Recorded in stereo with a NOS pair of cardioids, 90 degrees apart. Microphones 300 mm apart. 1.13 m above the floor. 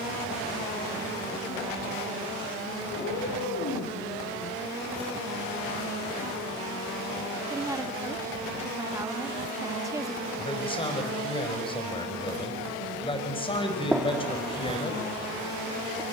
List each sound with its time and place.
2.9 s a cat meowing: 45° left, 9 m
7.5 s a woman speaking: 10° right, 1.1 m
10.4 s a man speaking: 15° left, 6 m
13.9 s a gunshot: 5° right, 2.5 m